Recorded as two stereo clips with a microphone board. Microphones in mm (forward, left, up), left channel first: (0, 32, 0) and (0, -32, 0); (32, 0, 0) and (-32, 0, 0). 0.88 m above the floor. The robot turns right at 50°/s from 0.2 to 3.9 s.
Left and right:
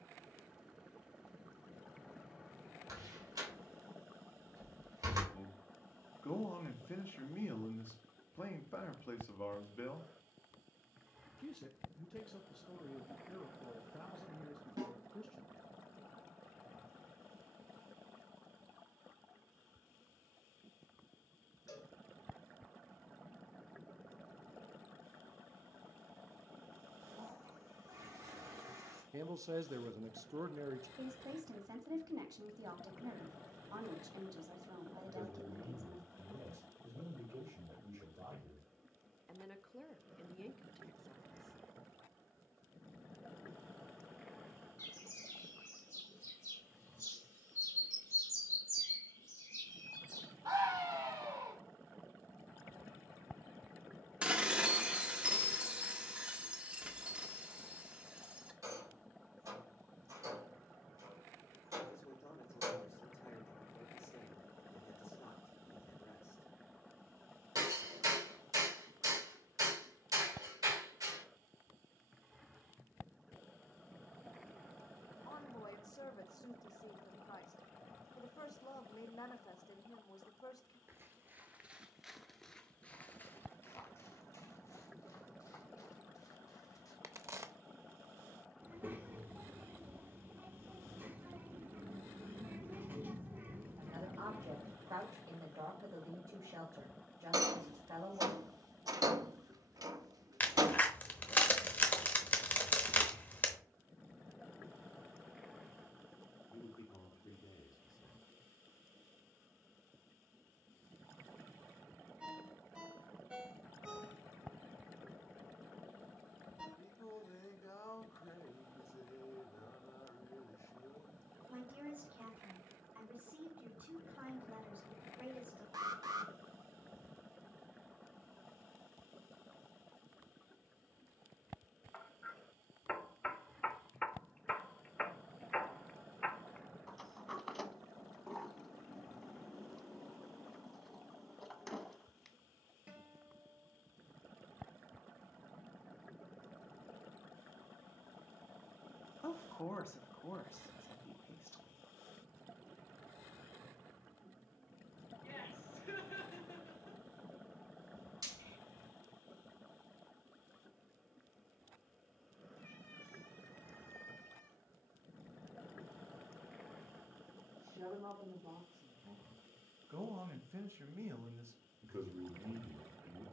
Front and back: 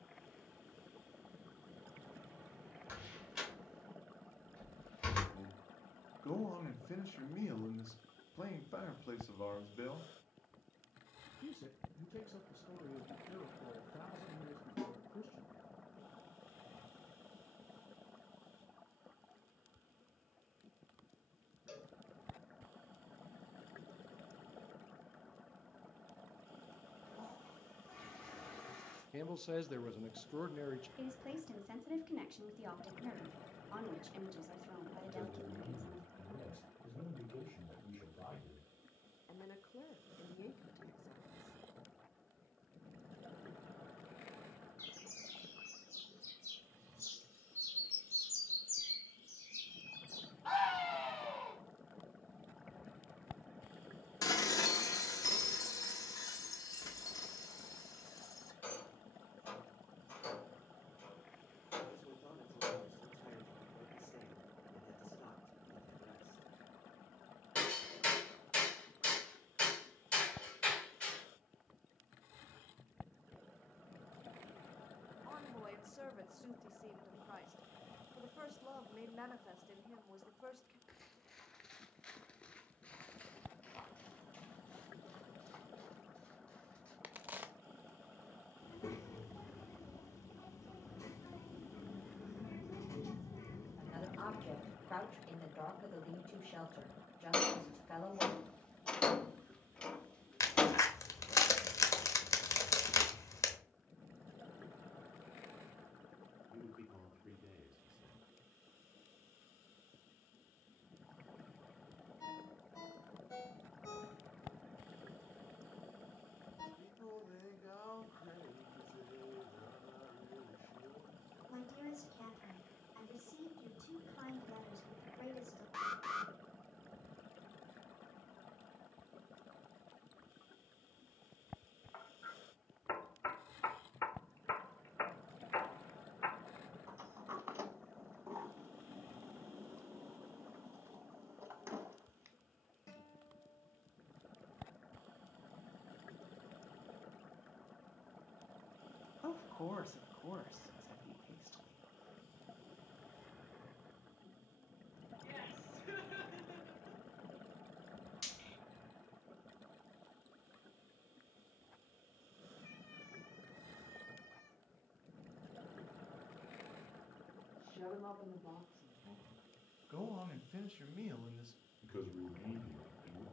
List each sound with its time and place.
2.9 s a door slam: 120° right, 2.5 m; by 5.2 s 70° right, 2.5 m
5.3 s a man speaking: 35° left, 1.2 m
11.4 s a man speaking: 15° left, 0.8 m
14.8 s a snare drum: 95° right, 3.5 m
21.7 s a cowbell: 110° left, 1.4 m
27.1 s a toilet flushing: 75° right, 4 m
29.1 s a man speaking: 80° right, 0.5 m
31.0 s a woman speaking: 100° right, 1.2 m
35.0 s a man speaking: 60° right, 4 m
39.3 s a woman speaking: 5° left, 0.6 m
44.8 s a bird: 50° left, 2.5 m
50.5 s a scream: 80° right, 1.3 m
54.2 s dishes clattering: 20° right, 0.9 m
58.6 s a rattle: 60° right, 3 m
61.9 s a man speaking: 50° left, 3 m
67.5 s hammering: 70° right, 3 m
75.2 s a woman speaking: 95° left, 0.8 m
80.9 s footsteps: 85° right, 1.0 m; by 86.9 s 70° left, 2.5 m
87.0 s a crack: 120° right, 0.6 m
88.6 s a child speaking: 35° right, 1.0 m
93.8 s a woman speaking: 75° right, 3.5 m
97.3 s a rattle: 75° right, 0.6 m
100.4 s a crack: 30° left, 1.1 m
106.5 s a man speaking: 105° left, 2.5 m
112.2 s a ringtone: 15° right, 1.4 m
116.8 s singing: 55° left, 0.9 m
121.5 s a woman speaking: 30° right, 2.5 m
125.7 s an alarm: 85° right, 0.9 m
131.9 s hammering: 20° left, 0.7 m
136.9 s a sliding door: 175° left, 0.8 m
142.9 s a guitar: 25° right, 1.8 m
149.2 s a woman speaking: 45° left, 1.3 m
155.2 s laughter: 45° left, 3 m
158.2 s frying: 85° right, 3.5 m
162.6 s a cat meowing: 35° left, 2.5 m
167.5 s a woman speaking: 65° right, 3 m
169.0 s a man speaking: 110° right, 1.1 m
171.8 s a man speaking: 50° right, 1.6 m